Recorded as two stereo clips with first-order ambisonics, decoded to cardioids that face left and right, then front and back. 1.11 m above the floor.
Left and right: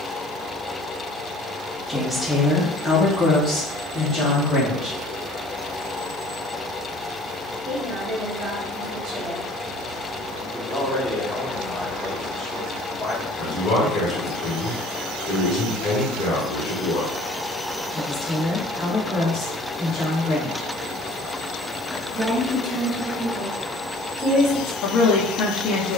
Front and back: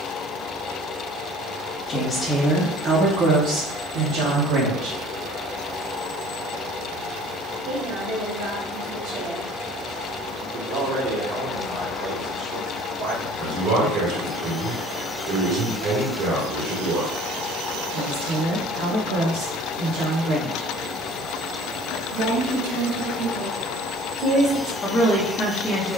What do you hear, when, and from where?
1.9 s a woman speaking: 5° right, 0.7 m; by 5.0 s 175° right, 1.5 m
7.6 s a woman speaking: 145° right, 1.6 m
10.5 s a man speaking: 175° left, 1.7 m
13.4 s a man speaking: 150° left, 1.3 m
17.9 s a woman speaking: 170° left, 1.2 m
22.1 s a woman speaking: 155° right, 1.9 m
24.8 s a woman speaking: 70° left, 0.7 m